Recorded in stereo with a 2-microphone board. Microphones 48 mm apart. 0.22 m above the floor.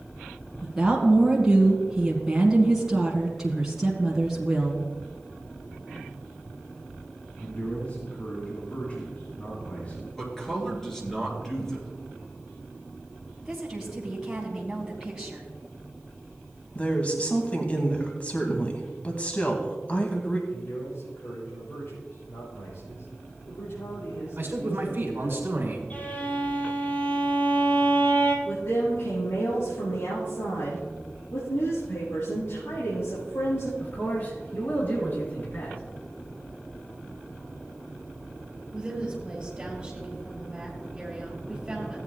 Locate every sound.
0.6 s a woman speaking: 15° right (ahead or behind), 1.7 m
7.4 s a man speaking: 35° left (ahead or behind), 2.5 m
10.2 s a man speaking: 10° left (ahead or behind), 3 m
13.4 s a woman speaking: 15° right (ahead or behind), 1.7 m
16.8 s a woman speaking: 30° left (ahead or behind), 1.5 m
20.5 s a man speaking: 70° left (ahead or behind), 5 m
24.4 s a man speaking: 55° right (ahead or behind), 1.9 m
25.9 s a violin: 30° left (ahead or behind), 1.4 m
28.4 s a woman speaking: 75° left (ahead or behind), 4 m
33.8 s a man speaking: 50° left (ahead or behind), 2.5 m
38.7 s a woman speaking: 15° right (ahead or behind), 4.5 m